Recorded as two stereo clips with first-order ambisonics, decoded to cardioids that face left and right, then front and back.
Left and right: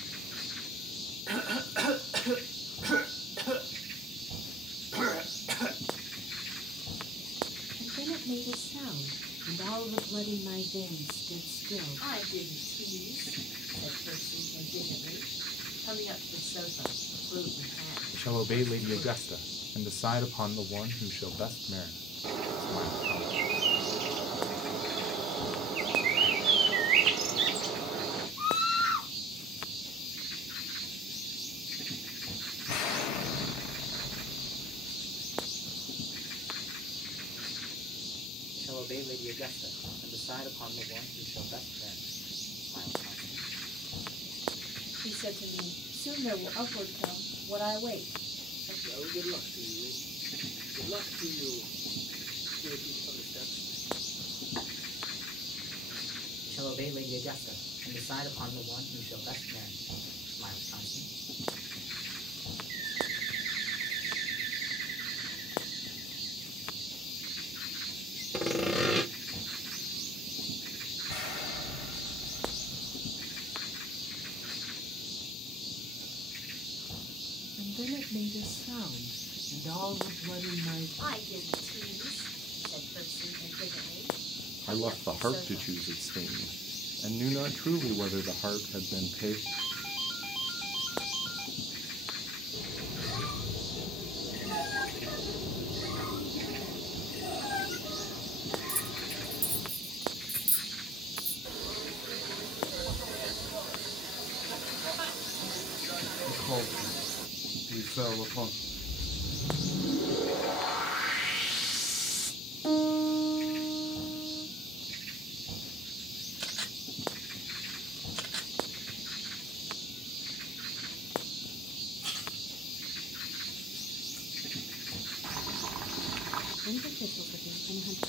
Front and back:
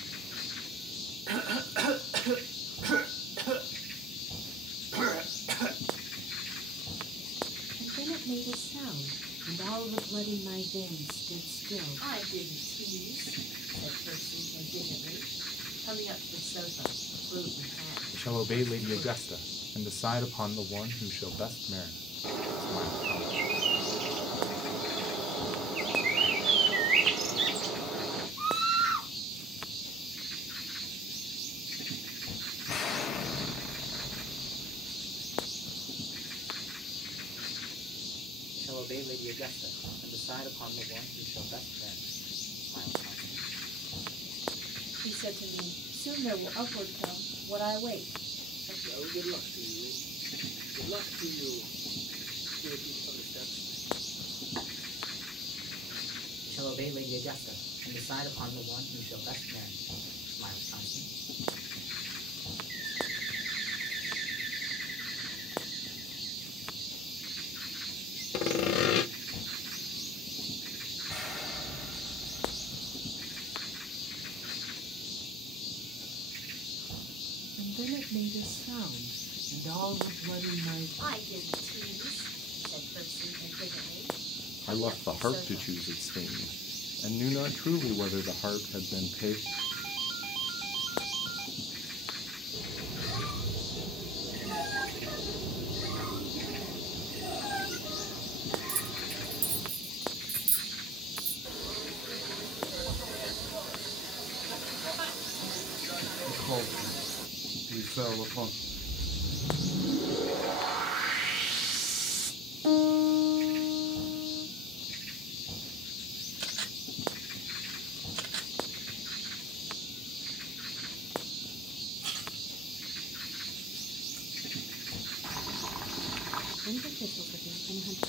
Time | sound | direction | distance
1.3 | a cough | 160° right | 1.2 m
7.8 | a woman speaking | 165° right | 0.9 m
12.0 | a woman speaking | 150° left | 2.0 m
18.1 | a man speaking | 70° left | 0.6 m
22.2 | a bird | 125° right | 0.9 m
28.4 | a scream | 135° left | 1.9 m
32.7 | an explosion | 60° left | 0.5 m
38.6 | a man speaking | 165° right | 2 m
45.0 | a woman speaking | 175° left | 1.2 m
48.8 | a man speaking | 165° left | 2 m
54.6 | tapping | 160° left | 1.8 m
56.5 | a man speaking | 170° right | 1.9 m
62.7 | a bird | 110° right | 0.7 m
68.3 | sawing | 5° left | 0.6 m
71.1 | an explosion | 75° left | 1.6 m
77.6 | a woman speaking | straight behind | 0.9 m
81.0 | a woman speaking | 165° right | 1.7 m
84.7 | a man speaking | 25° right | 0.5 m
89.5 | a ringtone | 175° left | 0.8 m
92.5 | a squeak | 125° left | 1.5 m
98.7 | keys jangling | 175° right | 1.4 m
101.5 | frying | 125° right | 0.7 m
106.3 | a man speaking | 155° left | 1.0 m
108.6 | a whoosh | 155° left | 2 m
112.6 | a piano | 170° right | 1.9 m
116.4 | a camera shutter | 170° right | 1.7 m
122.0 | a splash | 165° right | 2.5 m
125.2 | boiling | 115° right | 0.6 m
126.7 | a woman speaking | 105° left | 0.5 m